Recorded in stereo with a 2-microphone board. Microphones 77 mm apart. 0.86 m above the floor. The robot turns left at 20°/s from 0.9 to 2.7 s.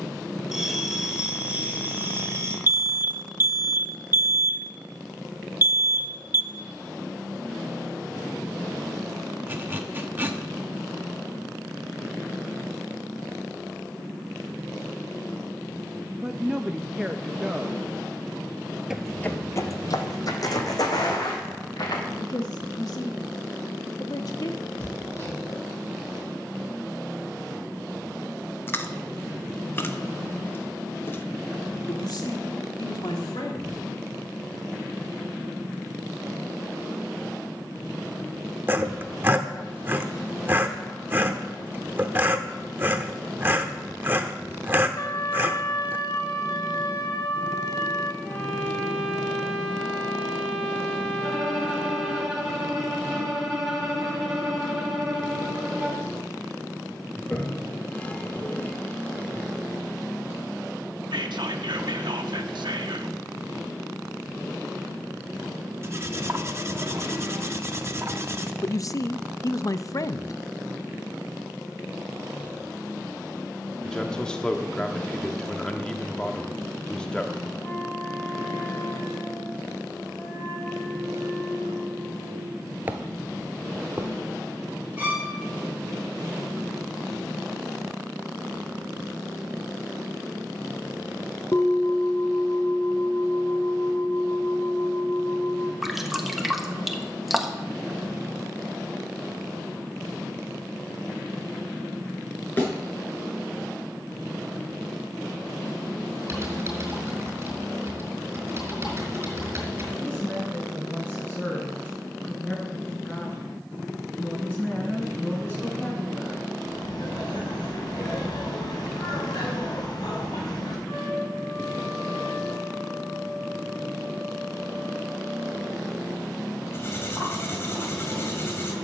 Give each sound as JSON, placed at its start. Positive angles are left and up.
{"t": 0.5, "sound": "a bell", "azimuth_deg": 0, "distance_m": 2.5}
{"t": 2.7, "sound": "an alarm", "side_deg": -30, "distance_m": 0.8}
{"t": 9.5, "sound": "a zipper", "side_deg": -30, "distance_m": 1.1}
{"t": 16.1, "sound": "a woman speaking", "side_deg": -10, "distance_m": 0.6}
{"t": 18.9, "sound": "footsteps", "side_deg": -10, "distance_m": 0.8}
{"t": 22.2, "sound": "a woman speaking", "side_deg": 60, "distance_m": 1.5}
{"t": 24.8, "sound": "hammering", "side_deg": 25, "distance_m": 8.5}
{"t": 28.7, "sound": "chewing", "side_deg": 30, "distance_m": 0.9}
{"t": 31.9, "sound": "a man speaking", "side_deg": 65, "distance_m": 2.5}
{"t": 38.7, "sound": "sawing", "side_deg": -30, "distance_m": 1.0}
{"t": 45.0, "sound": "a trumpet", "side_deg": 65, "distance_m": 1.8}
{"t": 48.2, "sound": "a violin", "side_deg": 20, "distance_m": 4.0}
{"t": 51.2, "sound": "a violin", "side_deg": -5, "distance_m": 3.0}
{"t": 57.2, "sound": "a toilet flushing", "side_deg": 20, "distance_m": 1.3}
{"t": 61.1, "sound": "whispering", "side_deg": -75, "distance_m": 1.1}
{"t": 65.8, "sound": "cutlery clinking", "side_deg": -35, "distance_m": 0.8}
{"t": 68.6, "sound": "a man speaking", "side_deg": 50, "distance_m": 0.5}
{"t": 73.8, "sound": "a man speaking", "side_deg": 10, "distance_m": 1.4}
{"t": 77.6, "sound": "a flute", "side_deg": 20, "distance_m": 8.5}
{"t": 82.9, "sound": "footsteps", "side_deg": -25, "distance_m": 0.9}
{"t": 85.0, "sound": "a violin", "side_deg": -20, "distance_m": 3.5}
{"t": 91.5, "sound": "a bell", "side_deg": 40, "distance_m": 1.7}
{"t": 95.8, "sound": "dripping", "side_deg": 0, "distance_m": 1.2}
{"t": 102.6, "sound": "a thud", "side_deg": 25, "distance_m": 5.5}
{"t": 106.3, "sound": "typing on a keyboard", "side_deg": -35, "distance_m": 4.0}
{"t": 110.0, "sound": "a woman speaking", "side_deg": 25, "distance_m": 8.0}
{"t": 116.6, "sound": "laughter", "side_deg": 60, "distance_m": 5.0}
{"t": 120.9, "sound": "a trumpet", "side_deg": 55, "distance_m": 3.0}
{"t": 126.7, "sound": "cutlery clinking", "side_deg": 30, "distance_m": 3.0}